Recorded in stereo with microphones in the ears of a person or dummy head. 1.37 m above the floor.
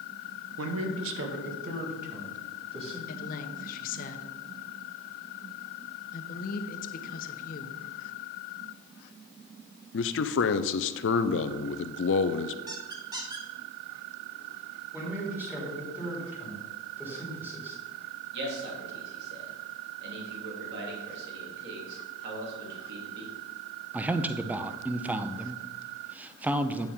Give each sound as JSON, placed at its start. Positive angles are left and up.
{"t": 0.6, "sound": "a man speaking", "side_deg": -70, "distance_m": 1.3}
{"t": 3.1, "sound": "a woman speaking", "side_deg": 45, "distance_m": 1.0}
{"t": 9.9, "sound": "a man speaking", "side_deg": 60, "distance_m": 0.6}
{"t": 12.7, "sound": "a squeak", "side_deg": -15, "distance_m": 0.7}
{"t": 14.9, "sound": "a man speaking", "side_deg": -15, "distance_m": 4.0}
{"t": 18.3, "sound": "a man speaking", "side_deg": -65, "distance_m": 3.0}
{"t": 23.9, "sound": "a man speaking", "side_deg": -10, "distance_m": 0.6}